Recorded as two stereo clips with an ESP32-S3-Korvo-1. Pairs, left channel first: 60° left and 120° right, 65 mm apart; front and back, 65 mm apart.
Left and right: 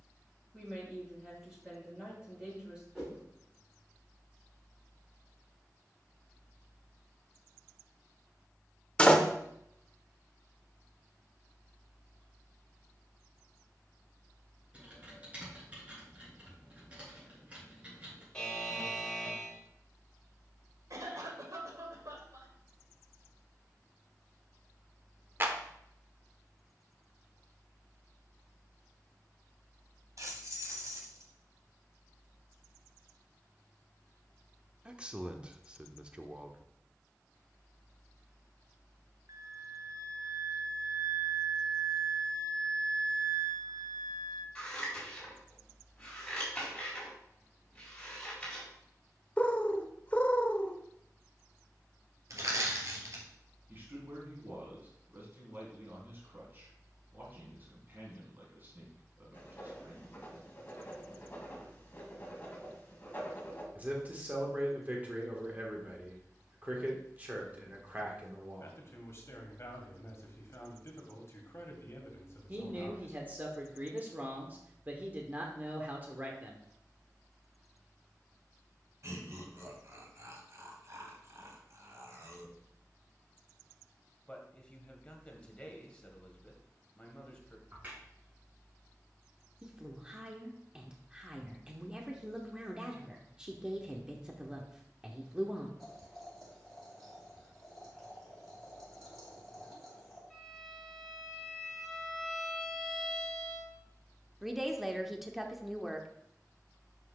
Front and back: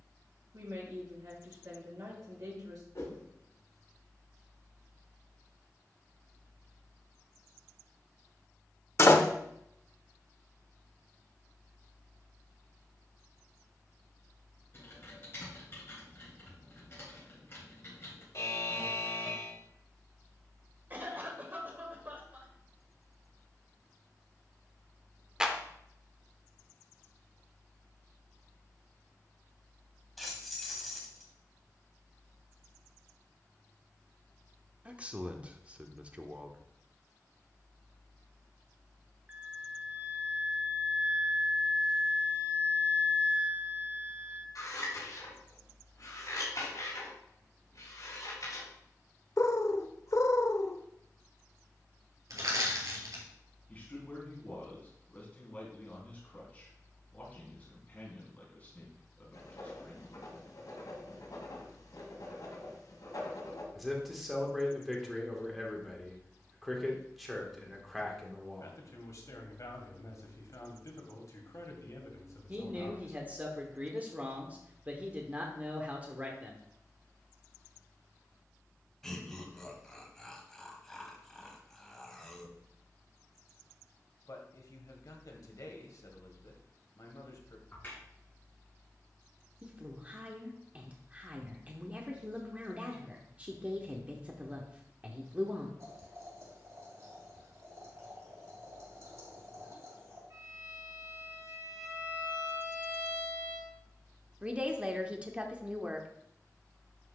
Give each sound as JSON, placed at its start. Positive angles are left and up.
{"t": 0.5, "sound": "a woman speaking", "azimuth_deg": 165, "distance_m": 5.0}
{"t": 3.0, "sound": "a whoosh", "azimuth_deg": -35, "distance_m": 5.0}
{"t": 9.0, "sound": "a door slam", "azimuth_deg": 0, "distance_m": 0.8}
{"t": 14.7, "sound": "typing on a keyboard", "azimuth_deg": -50, "distance_m": 4.5}
{"t": 18.3, "sound": "a buzzer", "azimuth_deg": -10, "distance_m": 1.9}
{"t": 20.9, "sound": "a cough", "azimuth_deg": -125, "distance_m": 1.6}
{"t": 25.4, "sound": "a clap", "azimuth_deg": -110, "distance_m": 0.9}
{"t": 30.2, "sound": "keys jangling", "azimuth_deg": -90, "distance_m": 2.0}
{"t": 34.9, "sound": "a man speaking", "azimuth_deg": -160, "distance_m": 0.7}
{"t": 39.3, "sound": "a flute", "azimuth_deg": -120, "distance_m": 0.7}
{"t": 44.5, "sound": "scissors", "azimuth_deg": -10, "distance_m": 4.0}
{"t": 49.4, "sound": "a bird", "azimuth_deg": 0, "distance_m": 0.7}
{"t": 52.3, "sound": "crushing", "azimuth_deg": -155, "distance_m": 2.5}
{"t": 53.7, "sound": "a man speaking", "azimuth_deg": -65, "distance_m": 3.5}
{"t": 59.3, "sound": "writing", "azimuth_deg": 0, "distance_m": 2.0}
{"t": 63.8, "sound": "a man speaking", "azimuth_deg": -95, "distance_m": 1.5}
{"t": 68.6, "sound": "a man speaking", "azimuth_deg": 20, "distance_m": 2.0}
{"t": 72.5, "sound": "a man speaking", "azimuth_deg": -145, "distance_m": 1.1}
{"t": 79.0, "sound": "laughter", "azimuth_deg": -80, "distance_m": 2.0}
{"t": 84.3, "sound": "a man speaking", "azimuth_deg": -10, "distance_m": 1.9}
{"t": 87.7, "sound": "a crack", "azimuth_deg": -55, "distance_m": 4.0}
{"t": 89.6, "sound": "a woman speaking", "azimuth_deg": -175, "distance_m": 0.9}
{"t": 95.8, "sound": "boiling", "azimuth_deg": 150, "distance_m": 5.0}
{"t": 100.3, "sound": "a violin", "azimuth_deg": 145, "distance_m": 2.5}
{"t": 104.4, "sound": "a woman speaking", "azimuth_deg": 160, "distance_m": 0.8}